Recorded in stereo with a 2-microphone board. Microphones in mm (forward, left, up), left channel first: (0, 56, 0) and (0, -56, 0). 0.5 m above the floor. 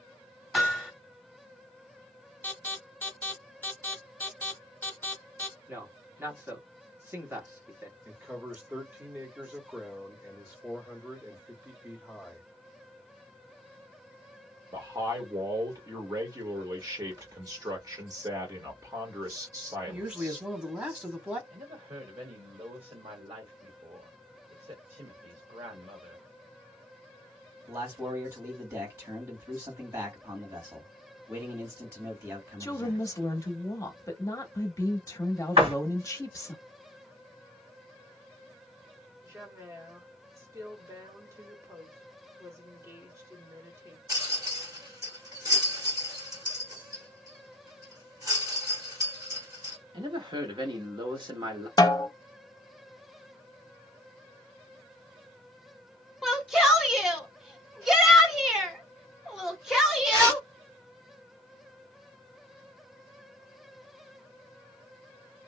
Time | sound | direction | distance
0.5 | hammering | centre (ahead or behind) | 1.2 m
2.4 | an alarm | 15° left (ahead or behind) | 1.4 m
5.7 | a man speaking | 20° right (ahead or behind) | 1.0 m
8.1 | a man speaking | 15° right (ahead or behind) | 1.1 m
14.7 | a man speaking | 35° right (ahead or behind) | 1.3 m
19.9 | a man speaking | 10° right (ahead or behind) | 1.2 m
21.5 | a woman speaking | 50° right (ahead or behind) | 1.5 m
27.7 | a man speaking | 30° right (ahead or behind) | 1.6 m
32.6 | a woman speaking | 30° left (ahead or behind) | 0.8 m
35.6 | a door slam | 65° right (ahead or behind) | 1.8 m
39.2 | a woman speaking | 25° right (ahead or behind) | 1.0 m
44.1 | a rattle | 30° right (ahead or behind) | 1.7 m
49.9 | a woman speaking | 45° right (ahead or behind) | 1.1 m
51.8 | a snare drum | 35° left (ahead or behind) | 0.6 m
56.2 | a shout | 5° right (ahead or behind) | 1.2 m
60.1 | tearing paper | 30° right (ahead or behind) | 1.4 m